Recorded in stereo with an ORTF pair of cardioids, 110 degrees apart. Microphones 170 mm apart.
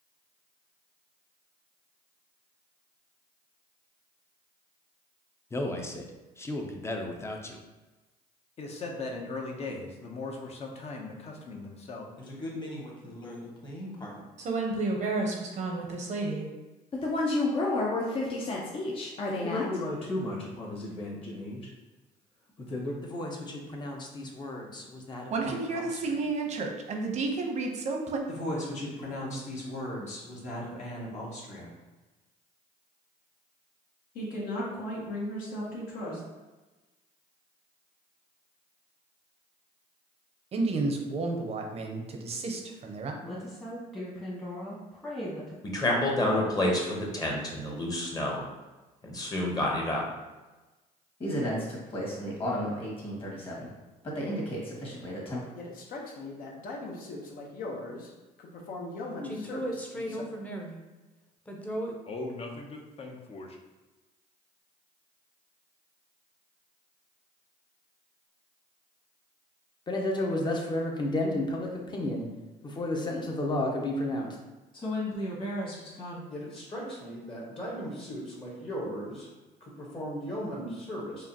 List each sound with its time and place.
5.5 s a man speaking: 15° left, 0.6 m
8.6 s a man speaking: 40° left, 0.8 m
12.2 s a man speaking: 30° left, 1.5 m
14.4 s a woman speaking: 50° right, 0.7 m
16.9 s a woman speaking: 35° left, 0.6 m
19.3 s a man speaking: 40° left, 1.6 m
23.0 s a woman speaking: 30° left, 0.8 m
25.3 s a woman speaking: 45° right, 0.7 m
28.3 s a woman speaking: 50° left, 1.3 m
34.1 s a woman speaking: 70° left, 1.6 m
40.5 s a man speaking: 40° right, 0.7 m
43.2 s a woman speaking: 15° left, 1.1 m
45.6 s a man speaking: 25° left, 1.1 m
51.2 s a man speaking: 35° left, 1.8 m
55.5 s a man speaking: 65° left, 1.0 m
59.2 s a woman speaking: 10° left, 0.7 m
62.1 s a man speaking: 40° left, 0.7 m
69.9 s a man speaking: 30° left, 0.8 m
74.7 s a woman speaking: 30° left, 1.7 m
76.3 s a man speaking: 35° left, 1.3 m